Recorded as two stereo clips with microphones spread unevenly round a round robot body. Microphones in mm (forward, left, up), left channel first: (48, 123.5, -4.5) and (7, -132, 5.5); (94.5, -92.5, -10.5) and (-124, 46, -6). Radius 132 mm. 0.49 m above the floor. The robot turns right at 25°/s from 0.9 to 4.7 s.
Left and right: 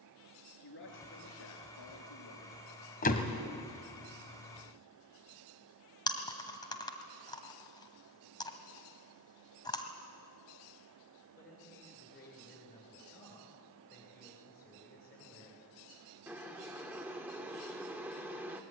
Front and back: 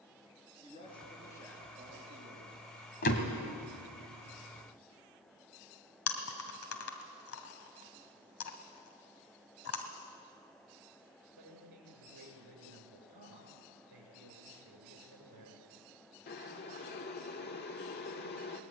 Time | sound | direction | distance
0.6 | a man speaking | 40° left | 6.5 m
3.0 | a door slam | 25° left | 2 m
6.1 | chewing | 5° left | 2 m
11.4 | a man speaking | 140° left | 8.5 m
16.3 | boiling | 15° right | 1.4 m